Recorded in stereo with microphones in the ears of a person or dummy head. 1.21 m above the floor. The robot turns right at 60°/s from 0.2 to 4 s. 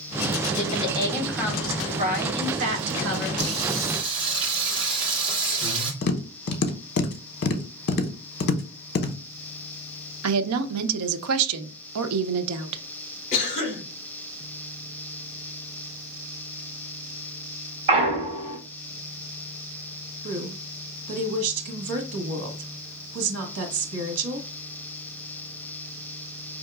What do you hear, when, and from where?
0.6 s a woman speaking: 135° left, 1.2 m; by 3.3 s 60° right, 1.2 m
3.4 s singing: 65° right, 1.7 m; by 5.9 s 25° right, 1.7 m
6.0 s tapping: 50° left (ahead or behind), 1.0 m
10.2 s a woman speaking: 85° right, 0.6 m
13.3 s a cough: 40° left (ahead or behind), 2 m
17.9 s a clunk: 25° right (ahead or behind), 1.1 m
20.2 s a woman speaking: 80° right, 1.5 m